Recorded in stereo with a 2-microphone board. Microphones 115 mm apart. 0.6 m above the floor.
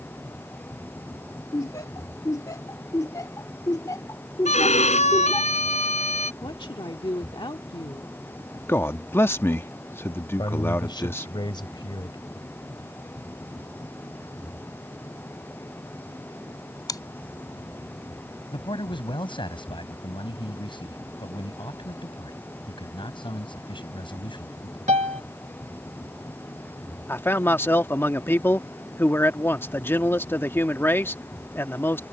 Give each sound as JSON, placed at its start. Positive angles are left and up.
{"t": 1.5, "sound": "laughter", "side_deg": 30}
{"t": 4.5, "sound": "a violin", "side_deg": 85}
{"t": 6.4, "sound": "a woman speaking", "side_deg": 45}
{"t": 8.7, "sound": "a man speaking", "side_deg": 20}
{"t": 10.4, "sound": "a man speaking", "side_deg": 40}
{"t": 16.9, "sound": "chewing", "side_deg": 35}
{"t": 18.5, "sound": "a man speaking", "side_deg": 45}
{"t": 24.9, "sound": "a piano", "side_deg": -85}
{"t": 27.1, "sound": "a man speaking", "side_deg": 20}